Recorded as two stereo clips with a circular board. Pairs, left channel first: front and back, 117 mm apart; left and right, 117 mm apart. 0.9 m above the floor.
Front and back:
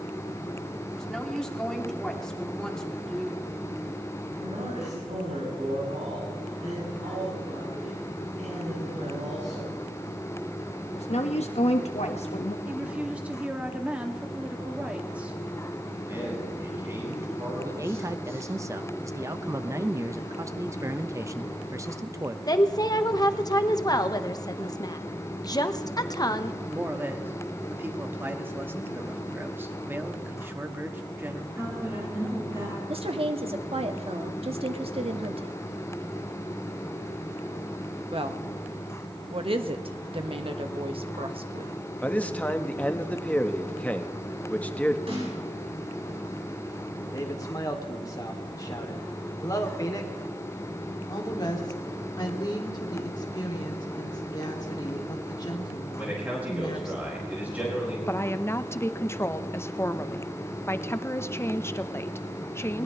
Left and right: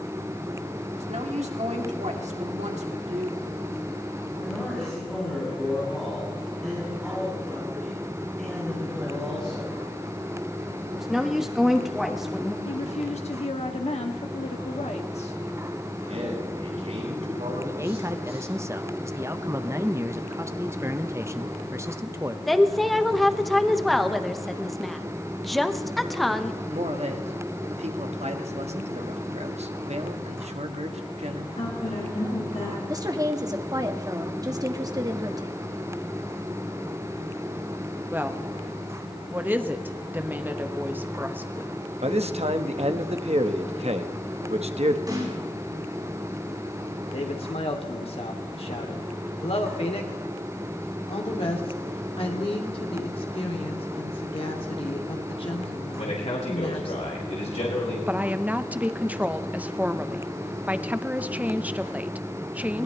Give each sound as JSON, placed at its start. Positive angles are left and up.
{"t": 0.9, "sound": "a woman speaking", "azimuth_deg": -85, "distance_m": 2.5}
{"t": 4.4, "sound": "a man speaking", "azimuth_deg": 175, "distance_m": 7.0}
{"t": 10.9, "sound": "a woman speaking", "azimuth_deg": -5, "distance_m": 1.2}
{"t": 12.7, "sound": "a woman speaking", "azimuth_deg": 100, "distance_m": 1.8}
{"t": 16.1, "sound": "a man speaking", "azimuth_deg": -110, "distance_m": 9.0}
{"t": 17.6, "sound": "a man speaking", "azimuth_deg": -140, "distance_m": 0.8}
{"t": 22.5, "sound": "a woman speaking", "azimuth_deg": 0, "distance_m": 1.0}
{"t": 26.7, "sound": "a man speaking", "azimuth_deg": -110, "distance_m": 1.3}
{"t": 31.6, "sound": "a woman speaking", "azimuth_deg": 115, "distance_m": 9.5}
{"t": 32.9, "sound": "a woman speaking", "azimuth_deg": -145, "distance_m": 1.3}
{"t": 38.1, "sound": "a woman speaking", "azimuth_deg": -160, "distance_m": 1.1}
{"t": 42.0, "sound": "a man speaking", "azimuth_deg": -75, "distance_m": 1.0}
{"t": 45.1, "sound": "a snare drum", "azimuth_deg": -150, "distance_m": 6.0}
{"t": 47.1, "sound": "a man speaking", "azimuth_deg": 60, "distance_m": 2.0}
{"t": 51.1, "sound": "a woman speaking", "azimuth_deg": 55, "distance_m": 2.0}
{"t": 56.0, "sound": "a man speaking", "azimuth_deg": 105, "distance_m": 4.5}
{"t": 58.1, "sound": "a woman speaking", "azimuth_deg": -30, "distance_m": 0.6}